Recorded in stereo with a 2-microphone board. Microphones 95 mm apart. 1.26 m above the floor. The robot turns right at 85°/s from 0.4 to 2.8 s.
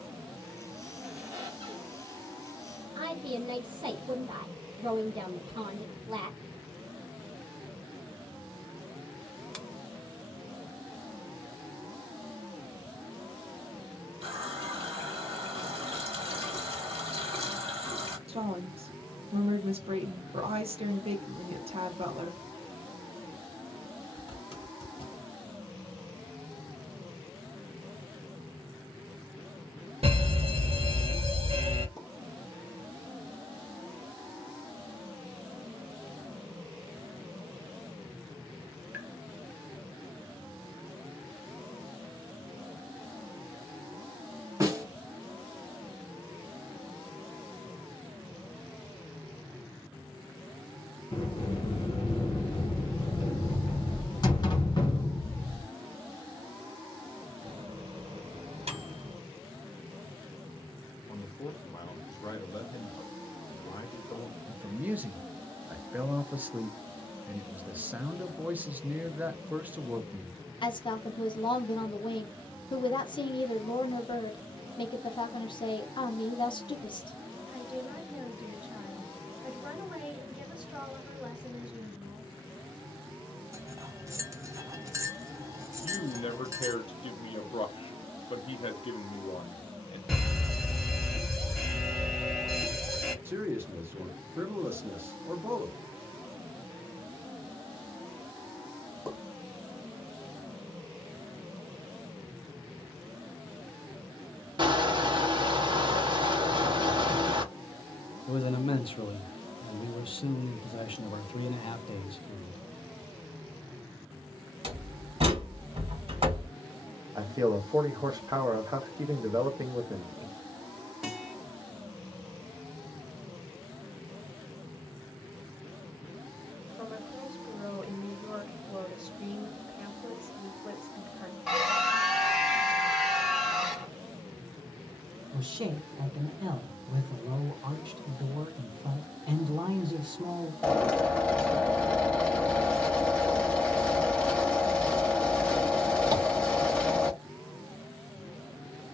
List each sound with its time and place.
1.0 s a squeak: 170° right, 1.1 m; by 1.9 s 95° right, 1.1 m
3.0 s a woman speaking: 50° right (ahead or behind), 0.6 m
9.5 s a finger snap: 5° left (ahead or behind), 0.8 m
14.2 s a running tap: 70° right (ahead or behind), 1.3 m
18.3 s a woman speaking: 75° right (ahead or behind), 0.7 m
24.1 s a zipper: 60° left (ahead or behind), 1.1 m
30.0 s an alarm: 70° right (ahead or behind), 0.9 m
32.0 s a pop: 35° left (ahead or behind), 0.7 m
38.9 s tapping: 15° right (ahead or behind), 0.6 m
44.6 s a snare drum: 30° right (ahead or behind), 1.2 m
51.1 s a sliding door: 45° left (ahead or behind), 1.5 m
57.4 s a microwave: 80° right, 1.2 m
61.1 s a man speaking: 40° left (ahead or behind), 0.6 m
64.5 s a man speaking: 15° right (ahead or behind), 0.6 m
70.6 s a woman speaking: 55° left (ahead or behind), 0.7 m
77.5 s a woman speaking: 10° right (ahead or behind), 1.3 m
83.5 s cutlery clinking: 30° right (ahead or behind), 0.5 m
85.8 s a man speaking: 65° left (ahead or behind), 0.7 m
90.1 s an alarm: centre (ahead or behind), 0.7 m
93.2 s a man speaking: 20° right (ahead or behind), 0.8 m
99.0 s a pop: 10° right (ahead or behind), 1.4 m
104.6 s crushing: 50° right (ahead or behind), 0.8 m
108.3 s a man speaking: 60° left (ahead or behind), 0.5 m
114.6 s a door slam: 70° right (ahead or behind), 1.4 m
117.2 s a man speaking: 40° right (ahead or behind), 0.6 m
121.0 s a guitar: 5° right (ahead or behind), 1.2 m
126.8 s a woman speaking: 10° right (ahead or behind), 1.2 m
131.5 s a scream: 5° right (ahead or behind), 1.3 m
135.3 s a man speaking: 50° right (ahead or behind), 0.7 m
140.6 s a drill: 15° left (ahead or behind), 0.8 m
146.1 s tapping: 35° right (ahead or behind), 0.9 m